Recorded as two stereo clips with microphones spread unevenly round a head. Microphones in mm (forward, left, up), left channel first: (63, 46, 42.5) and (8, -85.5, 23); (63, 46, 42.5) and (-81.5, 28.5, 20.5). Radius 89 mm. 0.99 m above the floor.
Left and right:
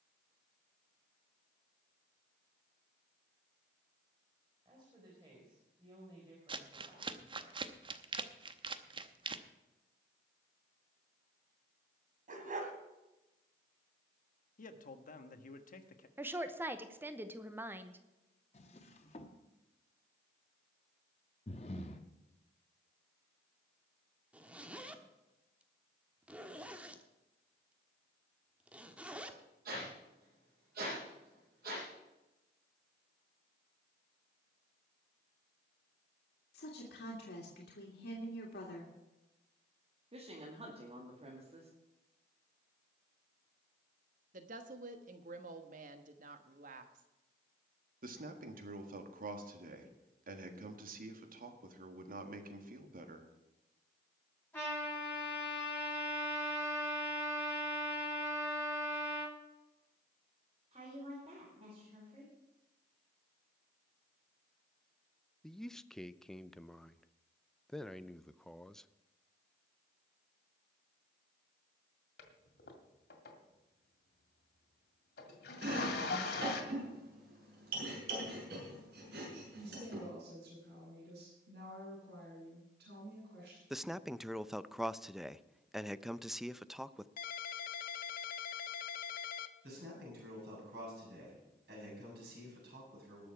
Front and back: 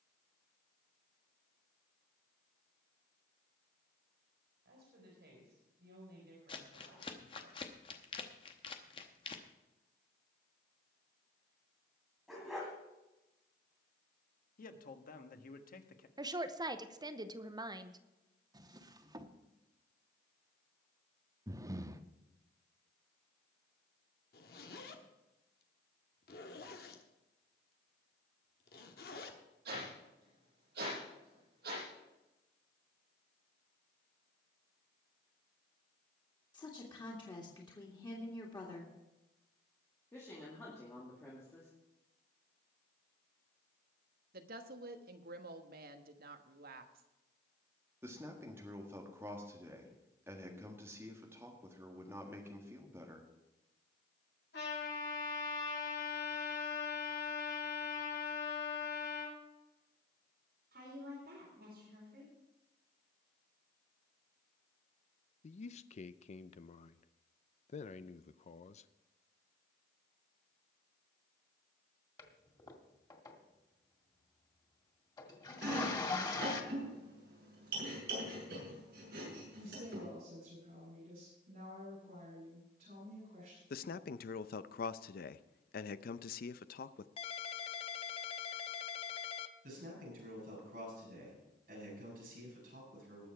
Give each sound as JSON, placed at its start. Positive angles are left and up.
{"t": 4.7, "sound": "a woman speaking", "azimuth_deg": 180, "distance_m": 4.0}
{"t": 6.5, "sound": "crumpling", "azimuth_deg": -55, "distance_m": 0.8}
{"t": 12.3, "sound": "a dog barking", "azimuth_deg": -80, "distance_m": 2.5}
{"t": 14.6, "sound": "a man speaking", "azimuth_deg": 35, "distance_m": 1.4}
{"t": 16.2, "sound": "a woman speaking", "azimuth_deg": -165, "distance_m": 0.8}
{"t": 18.5, "sound": "a drawer", "azimuth_deg": 120, "distance_m": 1.0}
{"t": 21.5, "sound": "breathing", "azimuth_deg": 115, "distance_m": 0.7}
{"t": 24.3, "sound": "a zipper", "azimuth_deg": -30, "distance_m": 1.2}
{"t": 29.6, "sound": "a whoosh", "azimuth_deg": -150, "distance_m": 8.0}
{"t": 36.5, "sound": "a woman speaking", "azimuth_deg": 70, "distance_m": 2.0}
{"t": 40.1, "sound": "a woman speaking", "azimuth_deg": -70, "distance_m": 2.0}
{"t": 44.3, "sound": "a woman speaking", "azimuth_deg": -150, "distance_m": 1.2}
{"t": 48.0, "sound": "a man speaking", "azimuth_deg": -100, "distance_m": 1.7}
{"t": 54.5, "sound": "a trumpet", "azimuth_deg": -10, "distance_m": 6.5}
{"t": 60.7, "sound": "a woman speaking", "azimuth_deg": -170, "distance_m": 4.0}
{"t": 65.4, "sound": "a man speaking", "azimuth_deg": -25, "distance_m": 0.5}
{"t": 72.2, "sound": "a toilet flushing", "azimuth_deg": 65, "distance_m": 2.0}
{"t": 75.6, "sound": "chopping", "azimuth_deg": -145, "distance_m": 6.5}
{"t": 79.5, "sound": "a woman speaking", "azimuth_deg": -135, "distance_m": 8.0}
{"t": 83.7, "sound": "a man speaking", "azimuth_deg": -25, "distance_m": 0.5}
{"t": 87.2, "sound": "a ringtone", "azimuth_deg": 50, "distance_m": 0.7}
{"t": 89.6, "sound": "a man speaking", "azimuth_deg": -135, "distance_m": 8.0}